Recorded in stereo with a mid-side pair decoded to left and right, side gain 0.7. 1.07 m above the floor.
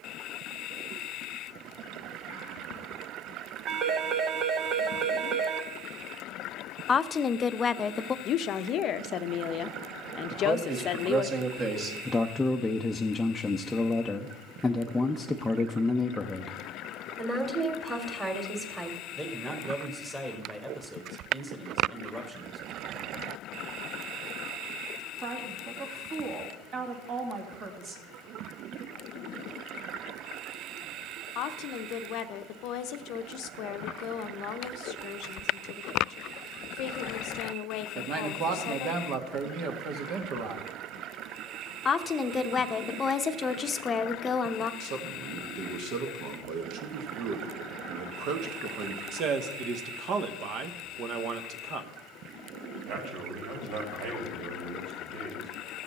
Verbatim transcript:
Often in good weather, the boy... You shall hear, said Amelia. And Joseph said, progressing apace. The doctor obeyed his injunctions to the letter, and at once departed from the neighborhood. The mountaineer puffed hard at his pipe. They cannot govern society by episodes, incidents, and eruptions. Frightened like a fool, out of all my purpose. Often in good weather, the boys of George's Square would go on long excursions into the country, frequently staying away from home. At nine o'clock, Madame La Première Presidente arrived. Often in good weather, the boys of George's Square would go on long... Suddenly, they were set upon by a troop of wood and crouched behind it. Says it is to call it by when I want it to come. Naturally, I was not idle during the next days.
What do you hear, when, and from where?
3.7 s a phone ringing: 50° right, 0.9 m
6.9 s a woman speaking: 25° left, 0.6 m
8.2 s a woman speaking: 45° left, 0.6 m
10.3 s a man speaking: 35° right, 1.6 m
12.1 s a man speaking: 10° left, 0.6 m
17.2 s a woman speaking: 15° right, 2 m
19.2 s a man speaking: 5° right, 1.5 m
25.2 s a woman speaking: 50° right, 2.5 m
31.4 s a woman speaking: 60° left, 0.7 m
38.0 s a man speaking: 55° right, 1.3 m
41.9 s a woman speaking: 25° left, 0.8 m
44.8 s a man speaking: 60° right, 1.5 m
49.1 s a man speaking: 50° right, 1.1 m
52.9 s a man speaking: 65° right, 3 m